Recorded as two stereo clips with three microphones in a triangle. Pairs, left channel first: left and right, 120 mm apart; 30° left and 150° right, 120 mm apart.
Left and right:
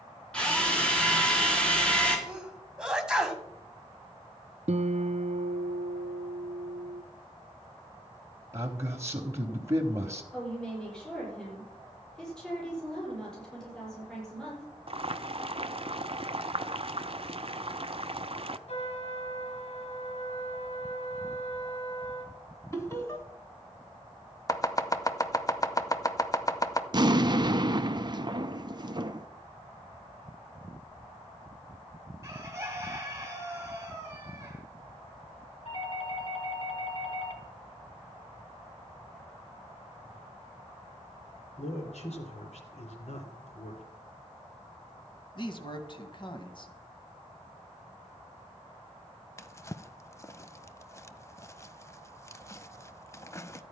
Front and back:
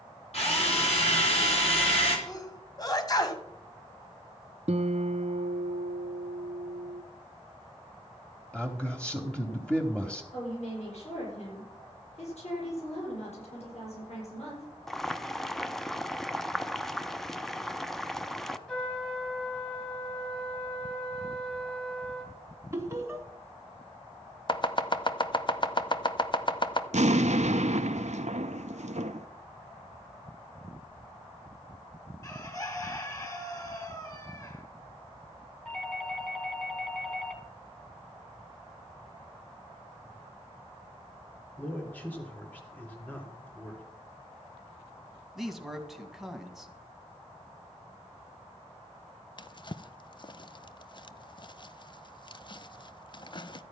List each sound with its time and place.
0.3 s a drill: 10° left, 3.5 m
2.3 s a sneeze: 10° right, 1.9 m
4.7 s a guitar: 120° right, 0.6 m
8.5 s a man speaking: 45° right, 1.1 m
10.3 s a woman speaking: 5° left, 7 m
14.9 s boiling: 55° right, 0.6 m
18.7 s a trumpet: 110° left, 3.5 m
22.7 s laughter: 150° left, 2.5 m
24.5 s chopping: 45° left, 0.9 m
26.9 s an explosion: 145° right, 0.5 m
32.2 s a bird: 30° right, 2 m
35.6 s a doorbell: 115° left, 3.5 m
41.6 s a man speaking: 105° left, 3 m
45.4 s a man speaking: 125° left, 1.6 m
49.4 s a drawer: 40° left, 0.5 m